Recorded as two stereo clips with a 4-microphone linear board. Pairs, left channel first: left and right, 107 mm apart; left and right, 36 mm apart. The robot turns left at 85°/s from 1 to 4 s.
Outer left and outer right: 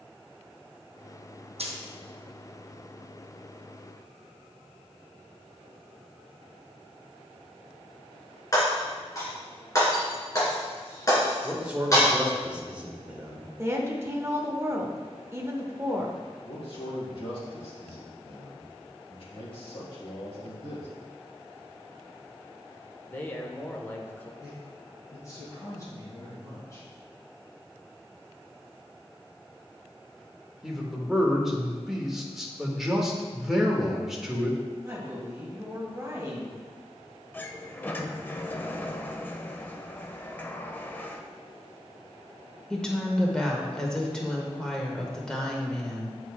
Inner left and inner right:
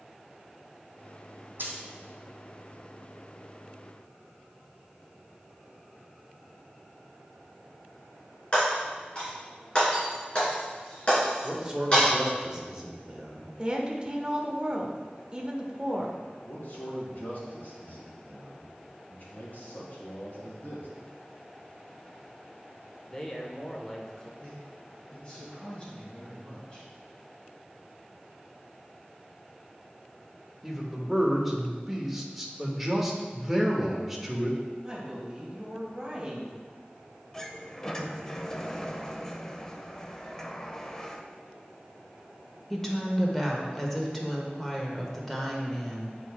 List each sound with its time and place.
1.6 s a dropped coin: 70° right (ahead or behind), 1.1 m
8.5 s breaking glass: 30° left (ahead or behind), 3 m
11.4 s a man speaking: 10° right (ahead or behind), 1.5 m
13.6 s a woman speaking: 25° right (ahead or behind), 0.9 m
16.4 s a man speaking: 60° left (ahead or behind), 2 m
23.0 s a man speaking: 20° left (ahead or behind), 0.8 m
24.4 s a man speaking: 30° left (ahead or behind), 2.0 m
30.6 s a man speaking: 5° right (ahead or behind), 1.1 m
34.8 s a woman speaking: 15° right (ahead or behind), 2 m
37.3 s a sliding door: 20° left (ahead or behind), 0.5 m
42.7 s a woman speaking: 5° left (ahead or behind), 1.1 m